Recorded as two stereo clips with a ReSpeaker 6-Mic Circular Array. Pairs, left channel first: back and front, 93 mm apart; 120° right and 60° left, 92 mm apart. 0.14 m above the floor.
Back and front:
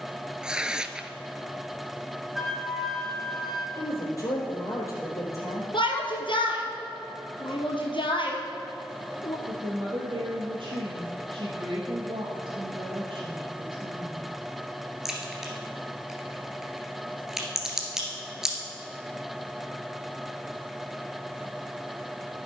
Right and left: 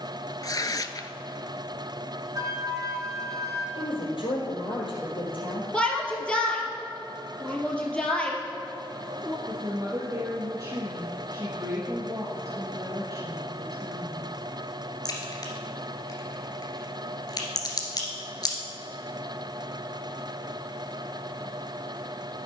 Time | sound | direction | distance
0.4 | tearing paper | 80° right | 0.6 m
2.4 | a flute | 85° left | 2 m
3.8 | a woman speaking | 130° right | 3.5 m
5.7 | a shout | 165° left | 2.5 m
9.5 | a woman speaking | straight ahead | 3 m
15.1 | a crack | 85° right | 2 m